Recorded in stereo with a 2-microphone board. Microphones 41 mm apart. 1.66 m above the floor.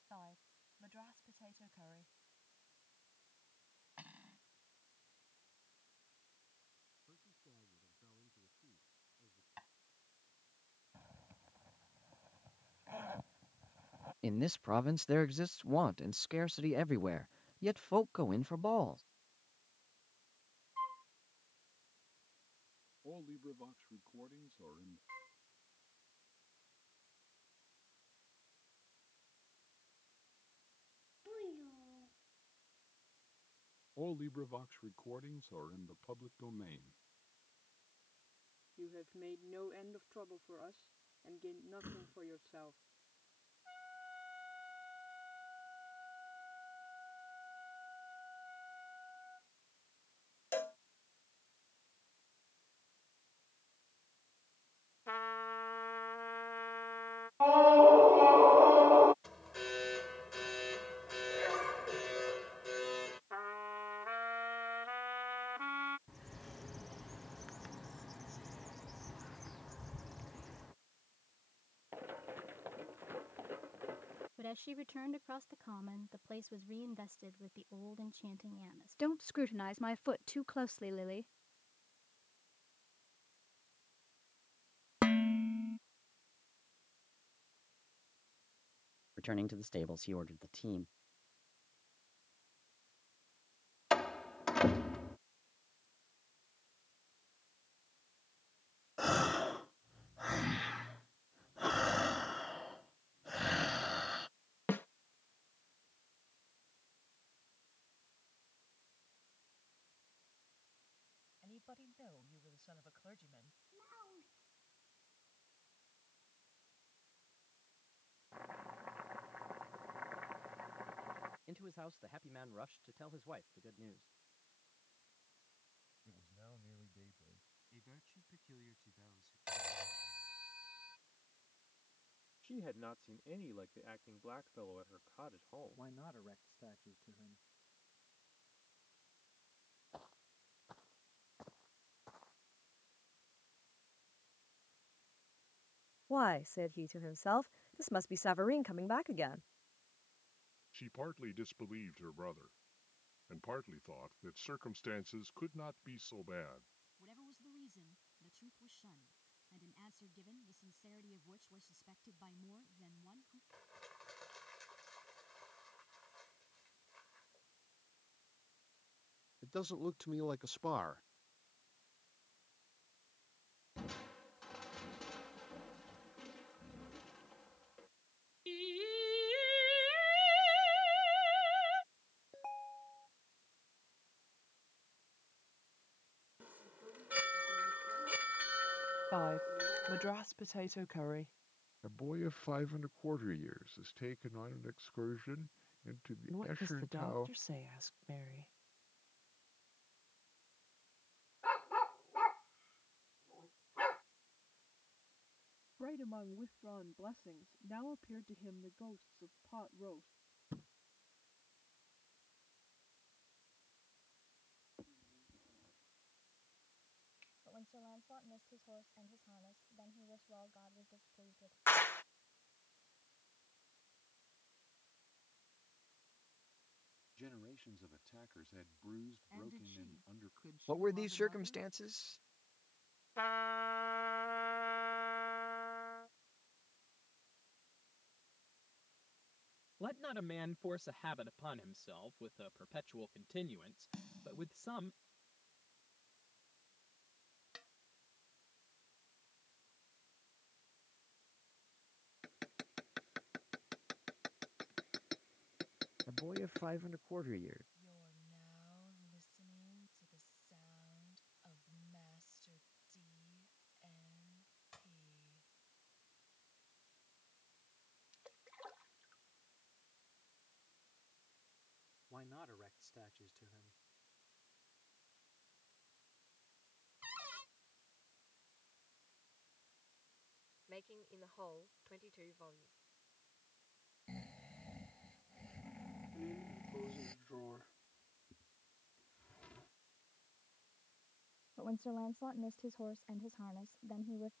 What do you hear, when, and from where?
0.1 s a woman speaking: 60° right (ahead or behind); by 2.1 s 65° right (ahead or behind)
4.0 s cutlery clinking: 45° right (ahead or behind)
7.1 s a man speaking: 30° right (ahead or behind)
9.6 s tapping: 40° right (ahead or behind)
10.9 s a zipper: 85° right
14.2 s a man speaking: 15° right (ahead or behind)
20.8 s a flute: 50° right (ahead or behind)
23.0 s a man speaking: 40° right (ahead or behind)
25.1 s a flute: 70° right (ahead or behind)
31.2 s a child speaking: 25° right (ahead or behind)
34.0 s a man speaking: 65° left (ahead or behind)
38.8 s a woman speaking: 30° right (ahead or behind)
41.8 s a door slam: 85° right
43.6 s a trumpet: 25° right (ahead or behind)
50.5 s a cowbell: 65° left (ahead or behind)
55.1 s a trumpet: 70° left (ahead or behind)
57.4 s a scream: 85° right
59.2 s an alarm: 5° left (ahead or behind)
63.3 s a trumpet: 75° right (ahead or behind)
66.1 s a bird: 5° left (ahead or behind)
71.9 s running footsteps: 70° right (ahead or behind); by 74.3 s 75° right (ahead or behind)
74.4 s a woman speaking: 70° right (ahead or behind)
79.0 s a woman speaking: 30° left (ahead or behind)
85.0 s dishes clattering: 35° right (ahead or behind)
89.2 s a man speaking: 25° left (ahead or behind)
93.9 s a door slam: 15° left (ahead or behind)
99.0 s a gasp: centre (ahead or behind)
104.7 s a snare drum: 70° left (ahead or behind)
111.4 s a woman speaking: 15° left (ahead or behind)
113.7 s a child speaking: 85° right
118.3 s chopping: 45° right (ahead or behind)
121.5 s a man speaking: 35° right (ahead or behind)
126.0 s a man speaking: centre (ahead or behind)
127.7 s a man speaking: 5° right (ahead or behind)
129.5 s a phone ringing: 30° right (ahead or behind)
132.4 s a man speaking: 20° left (ahead or behind)
135.8 s a man speaking: 75° left (ahead or behind)
139.9 s footsteps: 15° right (ahead or behind); by 142.4 s centre (ahead or behind)
146.1 s a woman speaking: 80° left
150.7 s a man speaking: 25° left (ahead or behind)
157.0 s a woman speaking: 5° right (ahead or behind)
163.5 s crushing: 10° left (ahead or behind)
169.4 s a man speaking: 10° right (ahead or behind)
173.8 s crushing: 10° left (ahead or behind)
178.5 s singing: 20° right (ahead or behind)
182.3 s a ringtone: 15° left (ahead or behind)
186.4 s a chime: 50° right (ahead or behind)
189.1 s a woman speaking: 75° left (ahead or behind)
191.8 s a man speaking: 35° left (ahead or behind)
196.3 s a woman speaking: 75° right (ahead or behind)
201.4 s a dog barking: 40° left (ahead or behind)
205.8 s a woman speaking: 45° left (ahead or behind)
210.5 s a thud: 85° right
214.8 s a finger snap: 80° right
217.4 s a woman speaking: 15° left (ahead or behind)
221.7 s a clap: 75° left (ahead or behind)
227.2 s a man speaking: 15° left (ahead or behind)
229.3 s a woman speaking: 55° right (ahead or behind)
230.7 s a man speaking: 10° right (ahead or behind)
233.2 s a trumpet: 85° left
239.8 s a man speaking: 5° left (ahead or behind)
243.9 s a snare drum: 20° left (ahead or behind)
247.6 s a snare drum: 20° right (ahead or behind)
252.2 s hammering: 5° left (ahead or behind)
256.1 s a man speaking: 90° right
257.8 s a woman speaking: 15° left (ahead or behind)
264.7 s a pop: 10° left (ahead or behind)
268.1 s a splash: 35° right (ahead or behind)
272.1 s a man speaking: centre (ahead or behind)
277.0 s a cupboard door: 55° right (ahead or behind)
280.7 s a woman speaking: centre (ahead or behind)
284.1 s snoring: 25° left (ahead or behind)
286.1 s a drawer: 35° left (ahead or behind)
291.6 s a woman speaking: 40° left (ahead or behind)